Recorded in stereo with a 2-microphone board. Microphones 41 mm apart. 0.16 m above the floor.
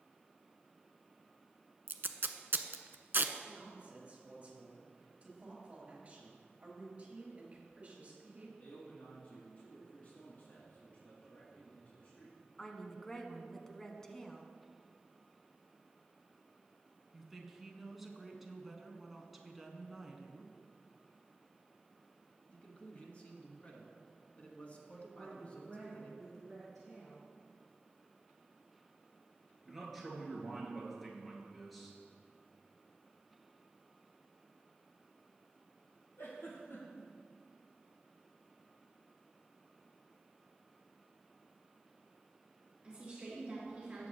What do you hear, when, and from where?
1.9 s tape being pulled: 55° right (ahead or behind), 0.6 m
3.4 s a man speaking: 30° right (ahead or behind), 3 m
8.6 s a man speaking: 45° left (ahead or behind), 2.5 m
12.6 s a woman speaking: 10° left (ahead or behind), 1.1 m
17.1 s a woman speaking: centre (ahead or behind), 1.2 m
22.5 s a man speaking: 30° left (ahead or behind), 1.9 m
25.1 s a woman speaking: 5° left (ahead or behind), 3.5 m
29.6 s a man speaking: centre (ahead or behind), 2.5 m
36.2 s a giggle: 75° left (ahead or behind), 3.5 m
42.8 s a woman speaking: 25° right (ahead or behind), 2.5 m